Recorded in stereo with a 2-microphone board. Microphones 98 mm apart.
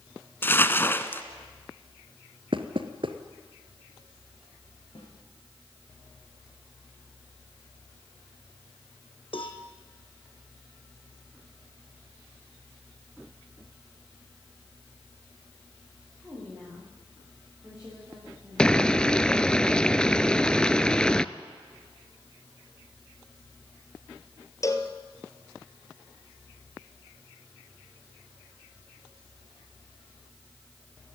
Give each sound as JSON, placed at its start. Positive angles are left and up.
{"t": 0.4, "sound": "crumpling", "side_deg": 25, "distance_m": 0.9}
{"t": 2.5, "sound": "knocking", "side_deg": -60, "distance_m": 1.6}
{"t": 5.0, "sound": "a snare drum", "side_deg": 65, "distance_m": 7.0}
{"t": 9.3, "sound": "a cowbell", "side_deg": 65, "distance_m": 2.0}
{"t": 16.2, "sound": "a woman speaking", "side_deg": -5, "distance_m": 8.0}
{"t": 18.6, "sound": "boiling", "side_deg": 10, "distance_m": 0.5}
{"t": 24.6, "sound": "a cowbell", "side_deg": 30, "distance_m": 1.7}